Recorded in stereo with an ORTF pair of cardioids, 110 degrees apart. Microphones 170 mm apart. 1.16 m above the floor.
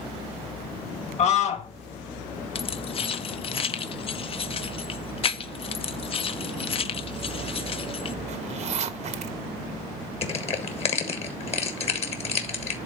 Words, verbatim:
Ah.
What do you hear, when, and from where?
1.2 s a scream: 40° left, 1.6 m
2.5 s keys jangling: 35° left, 0.6 m
8.3 s a zipper: 40° right, 0.9 m
10.2 s crushing: 40° left, 1.4 m